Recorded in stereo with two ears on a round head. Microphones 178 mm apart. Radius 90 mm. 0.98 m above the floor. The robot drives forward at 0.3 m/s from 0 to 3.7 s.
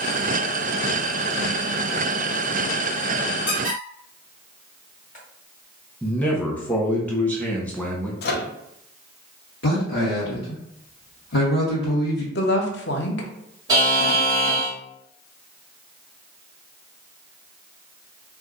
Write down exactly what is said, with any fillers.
Never fall into his hands, Lanley. But, I added, I rather believe you... The left flank?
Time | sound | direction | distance
3.5 | a squeak | 45° left (ahead or behind) | 1.7 m
6.0 | a man speaking | 5° left (ahead or behind) | 0.9 m
8.2 | a microwave | 60° left (ahead or behind) | 0.7 m
9.6 | a man speaking | 65° left (ahead or behind) | 1.3 m
12.3 | a woman speaking | 60° left (ahead or behind) | 0.7 m
13.7 | a buzzer | 20° right (ahead or behind) | 1.9 m